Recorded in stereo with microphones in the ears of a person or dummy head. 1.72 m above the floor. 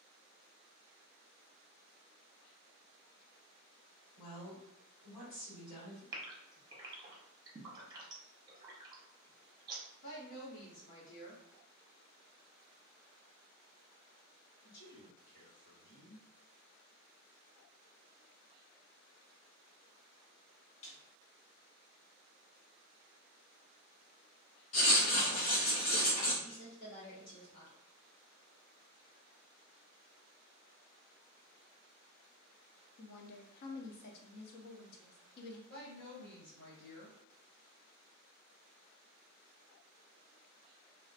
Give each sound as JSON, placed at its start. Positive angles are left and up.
{"t": 4.2, "sound": "a woman speaking", "side_deg": 55, "distance_m": 1.9}
{"t": 6.1, "sound": "a gasp", "side_deg": -20, "distance_m": 0.8}
{"t": 10.0, "sound": "a woman speaking", "side_deg": 60, "distance_m": 1.3}
{"t": 14.6, "sound": "a man speaking", "side_deg": 60, "distance_m": 1.7}
{"t": 20.8, "sound": "a snare drum", "side_deg": 40, "distance_m": 1.0}
{"t": 24.7, "sound": "writing", "side_deg": 45, "distance_m": 0.9}
{"t": 26.4, "sound": "a woman speaking", "side_deg": 60, "distance_m": 1.6}
{"t": 33.0, "sound": "a woman speaking", "side_deg": 60, "distance_m": 0.6}
{"t": 35.7, "sound": "a woman speaking", "side_deg": 60, "distance_m": 1.6}